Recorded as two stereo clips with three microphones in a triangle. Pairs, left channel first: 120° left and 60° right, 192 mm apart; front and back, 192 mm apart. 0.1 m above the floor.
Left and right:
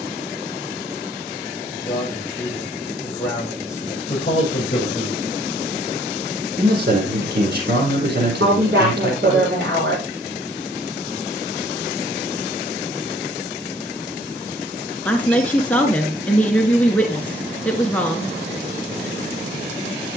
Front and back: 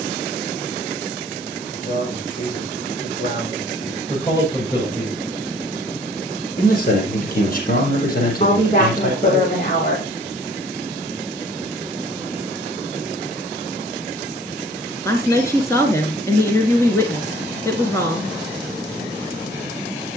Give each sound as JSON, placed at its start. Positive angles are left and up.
{"t": 1.7, "sound": "a man speaking", "azimuth_deg": 45, "distance_m": 5.0}
{"t": 4.1, "sound": "a man speaking", "azimuth_deg": 65, "distance_m": 7.0}
{"t": 6.6, "sound": "a man speaking", "azimuth_deg": -35, "distance_m": 4.0}
{"t": 8.4, "sound": "a woman speaking", "azimuth_deg": -55, "distance_m": 4.5}
{"t": 15.1, "sound": "a woman speaking", "azimuth_deg": 50, "distance_m": 1.1}